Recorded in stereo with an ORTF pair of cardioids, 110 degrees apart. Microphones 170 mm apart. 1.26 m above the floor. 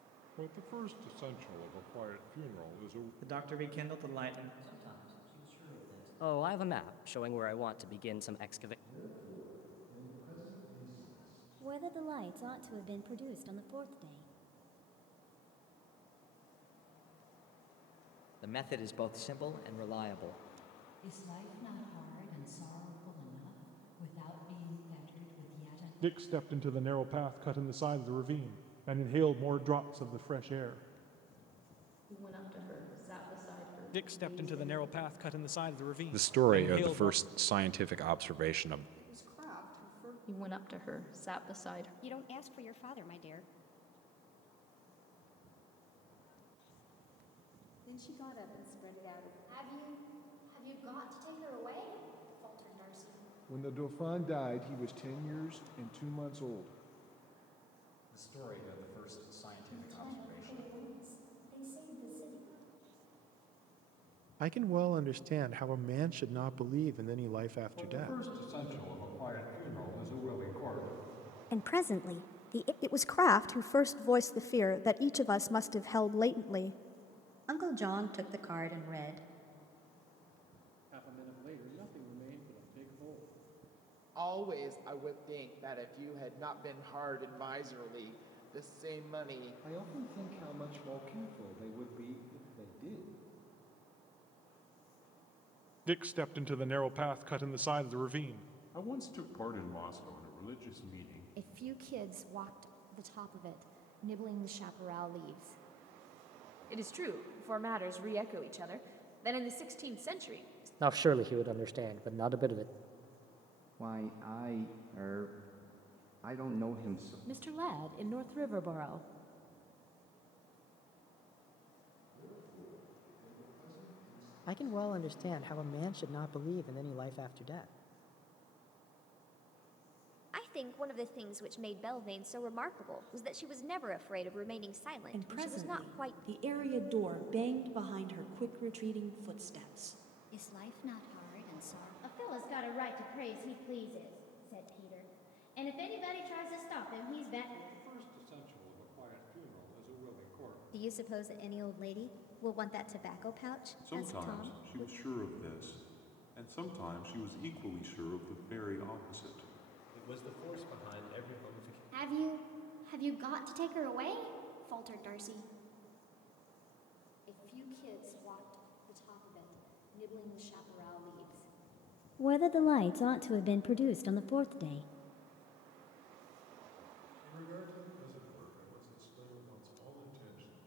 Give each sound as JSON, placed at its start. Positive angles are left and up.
{"t": 0.4, "sound": "a man speaking", "azimuth_deg": -65, "distance_m": 1.2}
{"t": 3.2, "sound": "a man speaking", "azimuth_deg": -65, "distance_m": 1.3}
{"t": 4.6, "sound": "a man speaking", "azimuth_deg": -35, "distance_m": 8.0}
{"t": 6.2, "sound": "a man speaking", "azimuth_deg": 65, "distance_m": 0.6}
{"t": 8.8, "sound": "a man speaking", "azimuth_deg": -60, "distance_m": 7.0}
{"t": 11.6, "sound": "a woman speaking", "azimuth_deg": -30, "distance_m": 1.3}
{"t": 18.4, "sound": "a man speaking", "azimuth_deg": 65, "distance_m": 0.9}
{"t": 21.0, "sound": "a woman speaking", "azimuth_deg": 35, "distance_m": 6.0}
{"t": 26.0, "sound": "a man speaking", "azimuth_deg": -35, "distance_m": 0.5}
{"t": 32.1, "sound": "a woman speaking", "azimuth_deg": 0, "distance_m": 5.0}
{"t": 33.9, "sound": "a man speaking", "azimuth_deg": 60, "distance_m": 0.5}
{"t": 36.1, "sound": "a man speaking", "azimuth_deg": -70, "distance_m": 0.6}
{"t": 39.0, "sound": "a woman speaking", "azimuth_deg": -25, "distance_m": 3.5}
{"t": 40.3, "sound": "a woman speaking", "azimuth_deg": 0, "distance_m": 1.7}
{"t": 42.0, "sound": "a woman speaking", "azimuth_deg": 40, "distance_m": 1.1}
{"t": 47.9, "sound": "a woman speaking", "azimuth_deg": 25, "distance_m": 2.5}
{"t": 49.5, "sound": "a woman speaking", "azimuth_deg": -20, "distance_m": 6.0}
{"t": 53.5, "sound": "a man speaking", "azimuth_deg": 5, "distance_m": 0.8}
{"t": 58.1, "sound": "a man speaking", "azimuth_deg": 20, "distance_m": 7.0}
{"t": 59.7, "sound": "a woman speaking", "azimuth_deg": -30, "distance_m": 7.5}
{"t": 64.4, "sound": "a man speaking", "azimuth_deg": -60, "distance_m": 0.6}
{"t": 67.8, "sound": "a man speaking", "azimuth_deg": 20, "distance_m": 7.5}
{"t": 71.5, "sound": "a woman speaking", "azimuth_deg": 15, "distance_m": 0.5}
{"t": 72.8, "sound": "a woman speaking", "azimuth_deg": 20, "distance_m": 0.6}
{"t": 77.5, "sound": "a woman speaking", "azimuth_deg": -20, "distance_m": 1.6}
{"t": 80.9, "sound": "a man speaking", "azimuth_deg": -50, "distance_m": 2.0}
{"t": 84.2, "sound": "a woman speaking", "azimuth_deg": -25, "distance_m": 1.6}
{"t": 89.6, "sound": "a man speaking", "azimuth_deg": -10, "distance_m": 2.5}
{"t": 95.9, "sound": "a man speaking", "azimuth_deg": -10, "distance_m": 0.6}
{"t": 98.7, "sound": "a man speaking", "azimuth_deg": 20, "distance_m": 2.0}
{"t": 101.4, "sound": "a woman speaking", "azimuth_deg": -60, "distance_m": 1.0}
{"t": 106.7, "sound": "a woman speaking", "azimuth_deg": -15, "distance_m": 1.7}
{"t": 110.8, "sound": "a man speaking", "azimuth_deg": -25, "distance_m": 0.6}
{"t": 113.8, "sound": "a man speaking", "azimuth_deg": -15, "distance_m": 1.2}
{"t": 117.3, "sound": "a woman speaking", "azimuth_deg": -10, "distance_m": 1.0}
{"t": 122.1, "sound": "a man speaking", "azimuth_deg": -60, "distance_m": 9.0}
{"t": 124.5, "sound": "a man speaking", "azimuth_deg": 25, "distance_m": 0.7}
{"t": 130.3, "sound": "a woman speaking", "azimuth_deg": -5, "distance_m": 1.0}
{"t": 135.1, "sound": "a woman speaking", "azimuth_deg": -40, "distance_m": 2.0}
{"t": 140.3, "sound": "a woman speaking", "azimuth_deg": 60, "distance_m": 1.6}
{"t": 142.0, "sound": "a woman speaking", "azimuth_deg": 45, "distance_m": 1.9}
{"t": 147.5, "sound": "a man speaking", "azimuth_deg": -45, "distance_m": 3.0}
{"t": 150.7, "sound": "a woman speaking", "azimuth_deg": 65, "distance_m": 1.3}
{"t": 153.8, "sound": "a man speaking", "azimuth_deg": 15, "distance_m": 2.5}
{"t": 159.9, "sound": "a man speaking", "azimuth_deg": 30, "distance_m": 4.5}
{"t": 161.9, "sound": "a woman speaking", "azimuth_deg": -60, "distance_m": 2.0}
{"t": 167.3, "sound": "a woman speaking", "azimuth_deg": 55, "distance_m": 3.5}
{"t": 172.2, "sound": "a woman speaking", "azimuth_deg": 35, "distance_m": 0.5}
{"t": 177.2, "sound": "a man speaking", "azimuth_deg": -60, "distance_m": 6.5}